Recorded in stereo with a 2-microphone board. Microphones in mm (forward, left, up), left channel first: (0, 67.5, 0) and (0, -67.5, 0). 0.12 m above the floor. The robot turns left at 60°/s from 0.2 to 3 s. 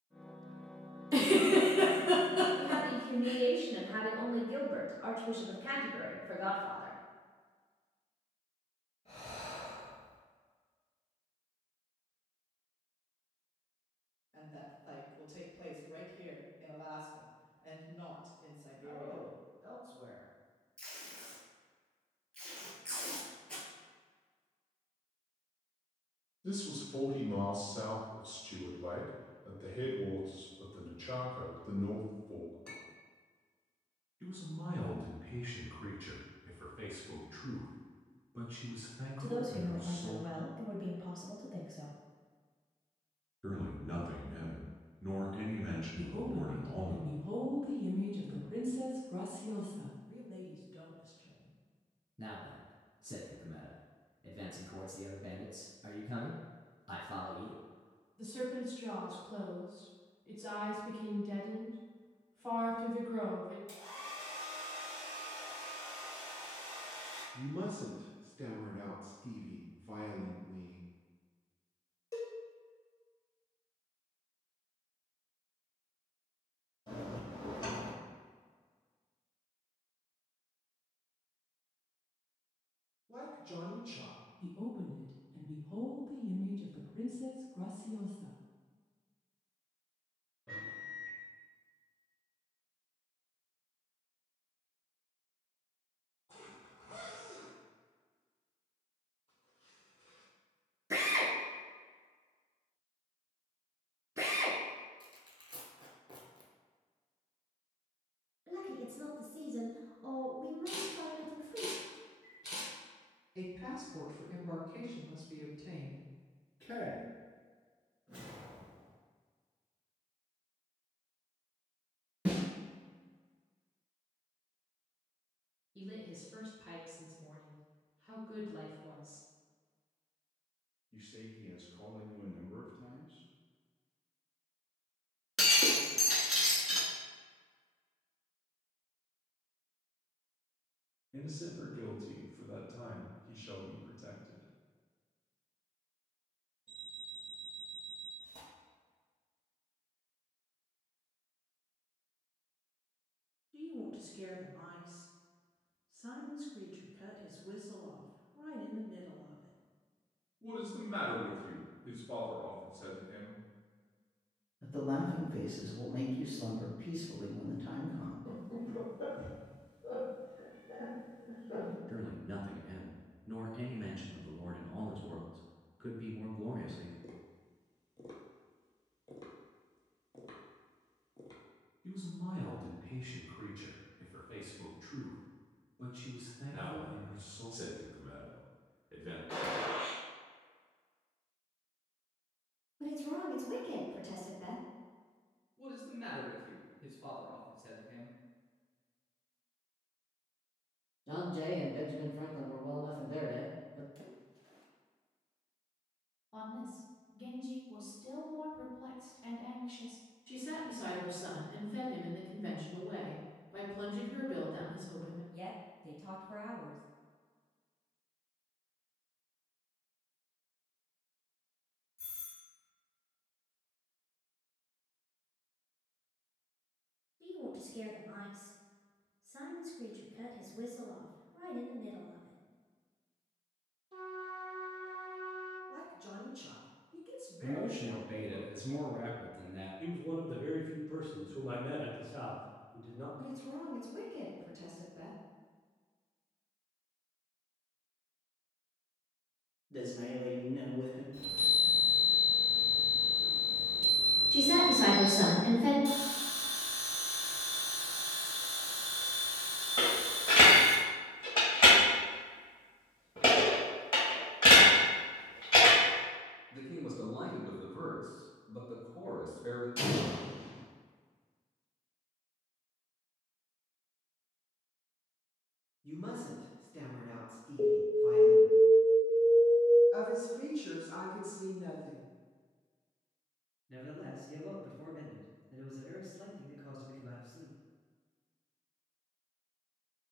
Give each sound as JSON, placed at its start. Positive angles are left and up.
{"t": 1.1, "sound": "a giggle", "side_deg": -25, "distance_m": 1.6}
{"t": 2.6, "sound": "a woman speaking", "side_deg": -15, "distance_m": 1.1}
{"t": 9.1, "sound": "breathing", "side_deg": 55, "distance_m": 1.0}
{"t": 14.3, "sound": "a woman speaking", "side_deg": 30, "distance_m": 2.0}
{"t": 18.8, "sound": "a man speaking", "side_deg": -20, "distance_m": 1.2}
{"t": 20.8, "sound": "tape being pulled", "side_deg": 10, "distance_m": 0.9}
{"t": 26.4, "sound": "a man speaking", "side_deg": 30, "distance_m": 1.5}
{"t": 32.6, "sound": "a clink", "side_deg": 5, "distance_m": 0.6}
{"t": 34.2, "sound": "a man speaking", "side_deg": -15, "distance_m": 1.1}
{"t": 39.2, "sound": "a woman speaking", "side_deg": 0, "distance_m": 1.8}
{"t": 43.4, "sound": "a man speaking", "side_deg": 5, "distance_m": 1.1}
{"t": 46.0, "sound": "a woman speaking", "side_deg": -10, "distance_m": 1.2}
{"t": 50.0, "sound": "a woman speaking", "side_deg": 20, "distance_m": 1.3}
{"t": 52.2, "sound": "a man speaking", "side_deg": -35, "distance_m": 1.7}
{"t": 58.2, "sound": "a woman speaking", "side_deg": 0, "distance_m": 1.8}
{"t": 63.7, "sound": "a hair dryer", "side_deg": 20, "distance_m": 2.0}
{"t": 67.3, "sound": "a man speaking", "side_deg": -15, "distance_m": 1.2}
{"t": 72.1, "sound": "a cowbell", "side_deg": 25, "distance_m": 0.8}
{"t": 76.9, "sound": "a bell", "side_deg": 35, "distance_m": 1.7}
{"t": 83.1, "sound": "a man speaking", "side_deg": -10, "distance_m": 1.9}
{"t": 84.4, "sound": "a woman speaking", "side_deg": 35, "distance_m": 2.0}
{"t": 90.5, "sound": "a microwave", "side_deg": 5, "distance_m": 1.5}
{"t": 96.3, "sound": "a zipper", "side_deg": 55, "distance_m": 1.6}
{"t": 100.9, "sound": "a drill", "side_deg": -25, "distance_m": 0.5}
{"t": 105.0, "sound": "tearing paper", "side_deg": -35, "distance_m": 0.6}
{"t": 108.5, "sound": "a woman speaking", "side_deg": -15, "distance_m": 1.7}
{"t": 110.7, "sound": "a camera shutter", "side_deg": -5, "distance_m": 1.7}
{"t": 113.3, "sound": "a woman speaking", "side_deg": -5, "distance_m": 1.7}
{"t": 116.6, "sound": "a man speaking", "side_deg": 20, "distance_m": 1.4}
{"t": 118.1, "sound": "a whoosh", "side_deg": -10, "distance_m": 1.5}
{"t": 122.2, "sound": "a snare drum", "side_deg": -10, "distance_m": 1.1}
{"t": 125.8, "sound": "a woman speaking", "side_deg": -10, "distance_m": 1.9}
{"t": 130.9, "sound": "a man speaking", "side_deg": 45, "distance_m": 1.6}
{"t": 135.4, "sound": "breaking glass", "side_deg": 0, "distance_m": 0.9}
{"t": 141.1, "sound": "a man speaking", "side_deg": 25, "distance_m": 1.2}
{"t": 146.7, "sound": "an alarm clock", "side_deg": -5, "distance_m": 0.9}
{"t": 148.2, "sound": "tearing paper", "side_deg": 65, "distance_m": 1.6}
{"t": 153.5, "sound": "a woman speaking", "side_deg": 5, "distance_m": 1.2}
{"t": 160.4, "sound": "a man speaking", "side_deg": 20, "distance_m": 1.5}
{"t": 164.6, "sound": "a man speaking", "side_deg": 10, "distance_m": 1.4}
{"t": 168.2, "sound": "laughter", "side_deg": 40, "distance_m": 1.7}
{"t": 171.9, "sound": "a man speaking", "side_deg": -5, "distance_m": 1.1}
{"t": 177.0, "sound": "tapping", "side_deg": 30, "distance_m": 0.7}
{"t": 181.8, "sound": "a man speaking", "side_deg": 50, "distance_m": 1.7}
{"t": 186.5, "sound": "a man speaking", "side_deg": -5, "distance_m": 1.1}
{"t": 189.3, "sound": "a gunshot", "side_deg": 50, "distance_m": 1.2}
{"t": 192.8, "sound": "a woman speaking", "side_deg": 20, "distance_m": 1.4}
{"t": 195.6, "sound": "a man speaking", "side_deg": -5, "distance_m": 1.7}
{"t": 201.1, "sound": "a man speaking", "side_deg": 45, "distance_m": 1.9}
{"t": 203.9, "sound": "a splash", "side_deg": -30, "distance_m": 0.9}
{"t": 206.3, "sound": "a woman speaking", "side_deg": 30, "distance_m": 1.9}
{"t": 210.3, "sound": "a woman speaking", "side_deg": 15, "distance_m": 1.6}
{"t": 215.3, "sound": "a woman speaking", "side_deg": 5, "distance_m": 1.9}
{"t": 222.0, "sound": "a doorbell", "side_deg": 20, "distance_m": 1.7}
{"t": 227.2, "sound": "a woman speaking", "side_deg": -25, "distance_m": 1.1}
{"t": 233.9, "sound": "a trumpet", "side_deg": -40, "distance_m": 0.7}
{"t": 235.7, "sound": "a man speaking", "side_deg": -5, "distance_m": 1.1}
{"t": 237.4, "sound": "a man speaking", "side_deg": -15, "distance_m": 1.3}
{"t": 239.8, "sound": "a man speaking", "side_deg": 25, "distance_m": 1.7}
{"t": 243.2, "sound": "a woman speaking", "side_deg": -25, "distance_m": 1.1}
{"t": 249.7, "sound": "a man speaking", "side_deg": 5, "distance_m": 1.9}
{"t": 251.1, "sound": "a chime", "side_deg": 50, "distance_m": 1.8}
{"t": 254.3, "sound": "a woman speaking", "side_deg": -5, "distance_m": 1.7}
{"t": 255.8, "sound": "a bell", "side_deg": -50, "distance_m": 0.6}
{"t": 259.8, "sound": "a dropped coin", "side_deg": 40, "distance_m": 1.4}
{"t": 266.5, "sound": "a man speaking", "side_deg": 30, "distance_m": 1.3}
{"t": 269.8, "sound": "an explosion", "side_deg": 40, "distance_m": 1.6}
{"t": 275.8, "sound": "a man speaking", "side_deg": 15, "distance_m": 1.5}
{"t": 277.6, "sound": "an alarm", "side_deg": 40, "distance_m": 1.4}
{"t": 279.9, "sound": "a woman speaking", "side_deg": 5, "distance_m": 1.7}
{"t": 283.7, "sound": "a man speaking", "side_deg": 5, "distance_m": 1.5}